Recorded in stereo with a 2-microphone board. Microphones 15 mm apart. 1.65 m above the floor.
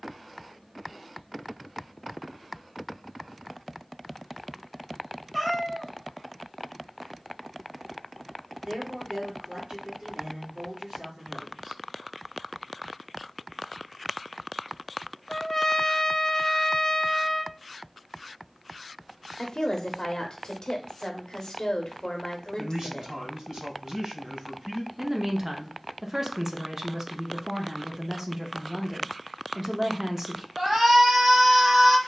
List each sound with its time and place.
5.3 s a cat meowing: 5° right (ahead or behind), 0.8 m
8.7 s a woman speaking: 70° right (ahead or behind), 1.5 m
15.3 s a trumpet: 35° left (ahead or behind), 0.6 m
19.4 s a woman speaking: 65° left (ahead or behind), 0.7 m
22.6 s a man speaking: 70° right (ahead or behind), 1.3 m
25.0 s a woman speaking: 35° right (ahead or behind), 0.6 m
30.6 s a shout: 40° right (ahead or behind), 1.2 m